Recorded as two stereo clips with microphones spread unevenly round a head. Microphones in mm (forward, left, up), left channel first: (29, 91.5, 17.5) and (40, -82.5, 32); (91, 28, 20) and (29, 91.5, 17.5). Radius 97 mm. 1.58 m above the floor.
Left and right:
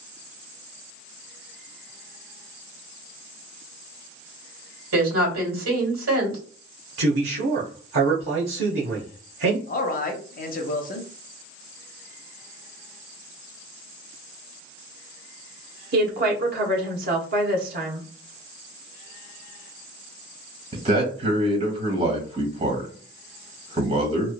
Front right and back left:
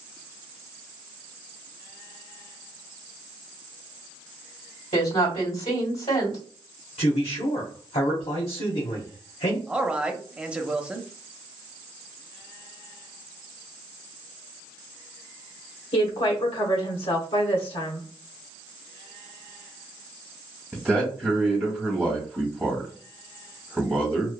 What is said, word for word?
It has not been seen since. To be sure, I replied soothingly. Hey? All right, answered Wilson. He had quite recovered himself by this time. At that period of her life we part. Her mother,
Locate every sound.
4.9 s a woman speaking: 90° right, 2.0 m
7.0 s a man speaking: 65° right, 0.8 m
9.7 s a man speaking: 55° left, 0.7 m
15.9 s a woman speaking: 60° right, 1.0 m
20.7 s a man speaking: 145° right, 1.1 m